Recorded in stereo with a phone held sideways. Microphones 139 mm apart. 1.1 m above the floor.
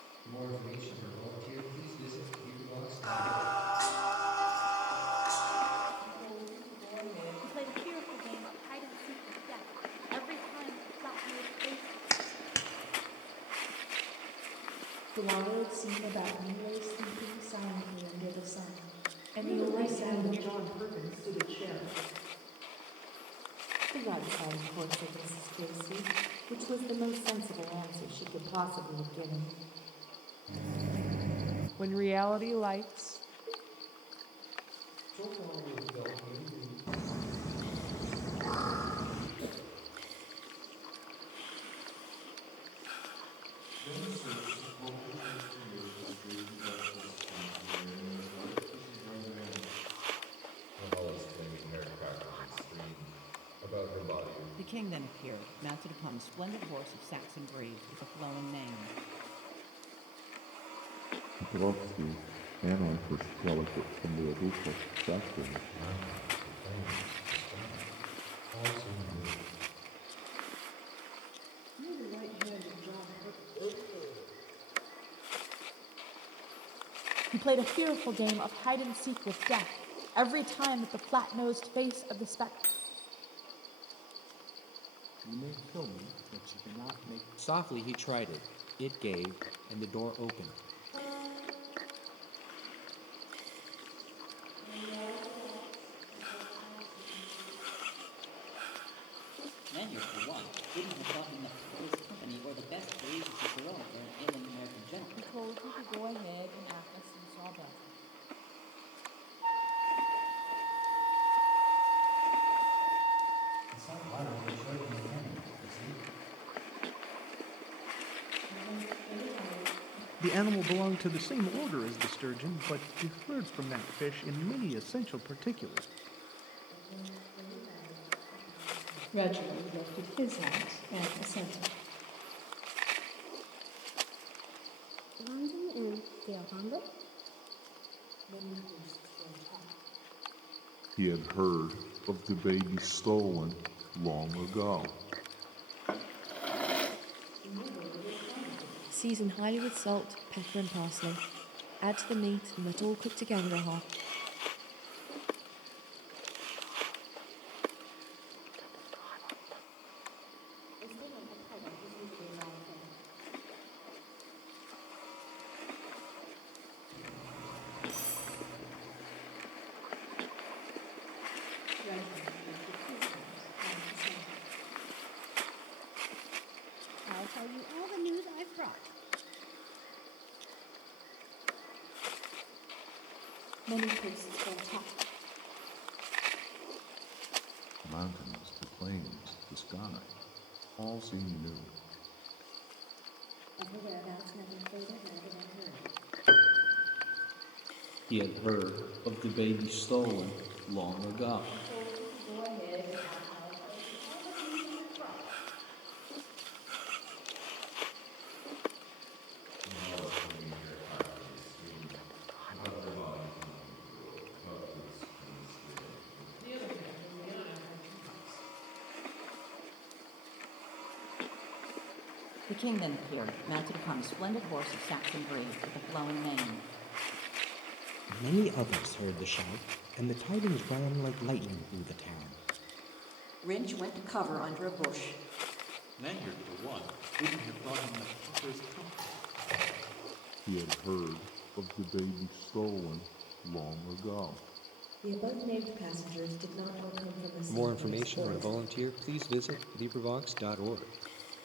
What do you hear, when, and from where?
0.2 s a man speaking: 85° left, 8.5 m
3.0 s singing: 25° left (ahead or behind), 3.5 m
6.0 s a woman speaking: 55° left (ahead or behind), 6 m
7.4 s a woman speaking: 10° left (ahead or behind), 2.5 m
12.1 s a clap: 20° left (ahead or behind), 1.7 m
15.2 s a woman speaking: 60° right (ahead or behind), 3 m
19.4 s a woman speaking: 10° left (ahead or behind), 5 m
23.9 s a woman speaking: 35° right (ahead or behind), 3 m
30.5 s a microwave: 75° right (ahead or behind), 0.7 m
31.8 s a woman speaking: 5° right (ahead or behind), 0.7 m
33.5 s a cowbell: 15° right (ahead or behind), 1.8 m
35.1 s a man speaking: 65° left (ahead or behind), 5.5 m
36.9 s laughter: 20° left (ahead or behind), 1.7 m
39.4 s a whoosh: 40° left (ahead or behind), 3 m
43.8 s a man speaking: 25° left (ahead or behind), 8.5 m
50.8 s a man speaking: 80° right, 4 m
54.6 s a woman speaking: 55° right (ahead or behind), 1.0 m
61.4 s a man speaking: 65° right (ahead or behind), 1.0 m
65.7 s a man speaking: 30° right (ahead or behind), 4 m
71.8 s a woman speaking: 65° right (ahead or behind), 3 m
73.5 s a blender: 35° left (ahead or behind), 2.5 m
77.3 s a woman speaking: 30° right (ahead or behind), 0.9 m
82.6 s a microwave: 15° left (ahead or behind), 0.8 m
85.2 s a man speaking: 30° right (ahead or behind), 1.9 m
87.4 s a man speaking: 50° left (ahead or behind), 0.8 m
90.9 s a piano: 75° left (ahead or behind), 9.5 m
94.6 s a woman speaking: 65° left (ahead or behind), 8 m
99.7 s a man speaking: 50° left (ahead or behind), 2.5 m
105.2 s a woman speaking: 35° right (ahead or behind), 1.7 m
109.4 s a flute: 50° right (ahead or behind), 1.3 m
113.7 s a man speaking: centre (ahead or behind), 7 m
118.5 s a woman speaking: 55° left (ahead or behind), 6.5 m
120.2 s a man speaking: 5° left (ahead or behind), 0.9 m
126.7 s a woman speaking: 85° left, 5 m
129.1 s a woman speaking: 50° left (ahead or behind), 2.5 m
135.2 s a woman speaking: 35° right (ahead or behind), 1.4 m
138.3 s a woman speaking: 45° right (ahead or behind), 3.5 m
141.0 s a man speaking: 25° right (ahead or behind), 1.0 m
145.9 s a drawer: 10° left (ahead or behind), 1.0 m
147.4 s a woman speaking: 55° left (ahead or behind), 4.5 m
148.9 s a woman speaking: 70° right (ahead or behind), 0.7 m
153.9 s a squeak: 25° left (ahead or behind), 10 m
160.8 s a woman speaking: 20° right (ahead or behind), 4 m
166.9 s cutlery clinking: 60° left (ahead or behind), 9 m
171.8 s a woman speaking: 75° left (ahead or behind), 3 m
177.1 s a woman speaking: 65° right (ahead or behind), 0.8 m
183.7 s a woman speaking: 45° left (ahead or behind), 2.5 m
187.8 s a man speaking: 30° left (ahead or behind), 1.1 m
193.6 s a woman speaking: 70° right (ahead or behind), 2.5 m
196.3 s a piano: 85° left, 0.5 m
198.1 s a man speaking: 45° left (ahead or behind), 2 m
201.5 s a woman speaking: 20° left (ahead or behind), 5 m
203.3 s a woman speaking: 35° left (ahead or behind), 6.5 m
209.7 s a man speaking: 70° left (ahead or behind), 8.5 m
216.3 s a woman speaking: 85° left, 5.5 m
222.5 s a woman speaking: 35° left (ahead or behind), 1.8 m
228.1 s a man speaking: 55° left (ahead or behind), 1.1 m
233.4 s a woman speaking: centre (ahead or behind), 3 m
236.0 s a man speaking: 5° left (ahead or behind), 2 m
239.0 s a rattle: 30° left (ahead or behind), 4.5 m
240.5 s a man speaking: 35° left (ahead or behind), 0.5 m
245.0 s a woman speaking: 85° right, 3 m
247.5 s a man speaking: 45° right (ahead or behind), 0.8 m